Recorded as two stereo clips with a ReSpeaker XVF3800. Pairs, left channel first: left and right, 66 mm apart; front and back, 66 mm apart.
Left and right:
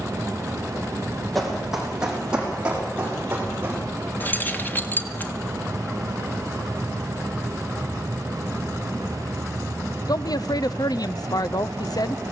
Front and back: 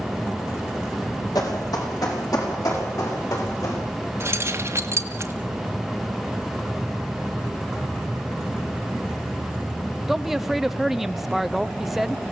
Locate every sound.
1.4 s running footsteps: straight ahead, 4.5 m; by 3.8 s 30° right, 7 m
4.2 s keys jangling: 145° left, 1.5 m
10.1 s a man speaking: 95° left, 0.7 m